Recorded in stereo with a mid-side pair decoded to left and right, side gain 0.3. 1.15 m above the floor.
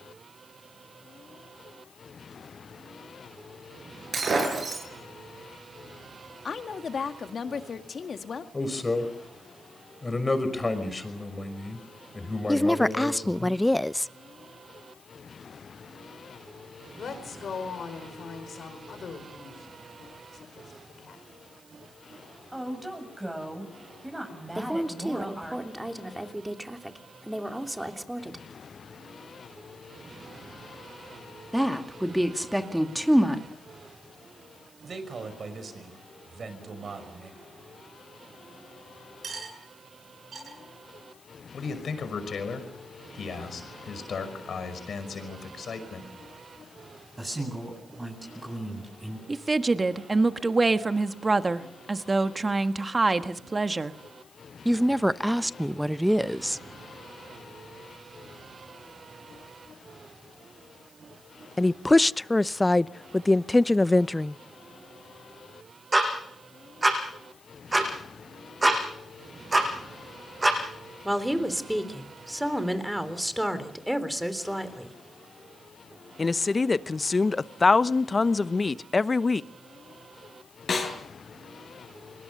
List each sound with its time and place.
4.1 s breaking glass: 60° right, 7.5 m
6.5 s a woman speaking: 55° left, 1.9 m
8.5 s a man speaking: 25° left, 5.5 m
12.5 s a woman speaking: 10° left, 0.6 m
17.0 s a woman speaking: 65° left, 5 m
22.5 s a woman speaking: 20° right, 8 m
24.6 s a woman speaking: 15° right, 3 m
31.5 s a woman speaking: 10° right, 2.5 m
34.8 s a man speaking: 60° right, 5.5 m
39.2 s cutlery clinking: 70° right, 8.5 m
41.5 s a man speaking: 65° left, 5.5 m
47.2 s a man speaking: 25° right, 8.5 m
49.3 s a woman speaking: 35° right, 1.4 m
54.6 s a woman speaking: 10° right, 0.8 m
61.6 s a woman speaking: 15° left, 0.6 m
65.9 s ticking: 35° right, 9.5 m
71.0 s a woman speaking: 10° right, 3.5 m
76.2 s a woman speaking: 35° left, 0.9 m
80.7 s a snare drum: 55° left, 6 m